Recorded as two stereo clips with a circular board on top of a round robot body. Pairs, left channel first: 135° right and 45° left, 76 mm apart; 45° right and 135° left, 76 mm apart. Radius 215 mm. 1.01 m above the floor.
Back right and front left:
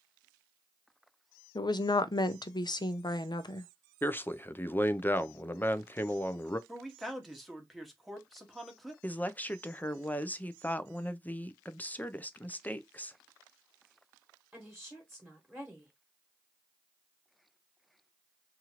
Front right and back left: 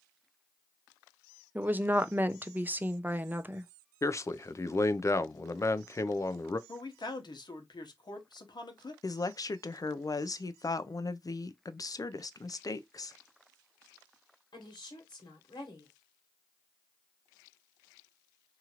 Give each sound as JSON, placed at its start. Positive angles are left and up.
{"t": 1.6, "sound": "a woman speaking", "azimuth_deg": -160, "distance_m": 0.5}
{"t": 4.0, "sound": "a man speaking", "azimuth_deg": -80, "distance_m": 0.6}
{"t": 6.7, "sound": "a man speaking", "azimuth_deg": -45, "distance_m": 1.1}
{"t": 9.0, "sound": "a woman speaking", "azimuth_deg": -70, "distance_m": 0.5}
{"t": 14.5, "sound": "a woman speaking", "azimuth_deg": -40, "distance_m": 1.4}